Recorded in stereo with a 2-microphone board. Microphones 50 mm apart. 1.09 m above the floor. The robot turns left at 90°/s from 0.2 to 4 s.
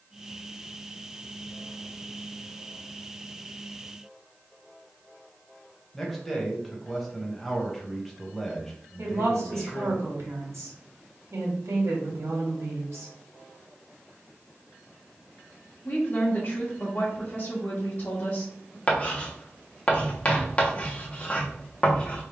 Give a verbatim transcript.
Next day, it took less than an hour to reach the ledge, and It David lost its returned. historical appearance. It had faded with the autumn leaves. We've learned the truth of what Professor Woodley told us.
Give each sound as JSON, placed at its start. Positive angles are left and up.
{"t": 5.9, "sound": "a man speaking", "side_deg": 5, "distance_m": 1.1}
{"t": 9.0, "sound": "a woman speaking", "side_deg": -85, "distance_m": 1.5}
{"t": 15.8, "sound": "a woman speaking", "side_deg": 40, "distance_m": 1.1}
{"t": 18.9, "sound": "writing", "side_deg": 30, "distance_m": 0.9}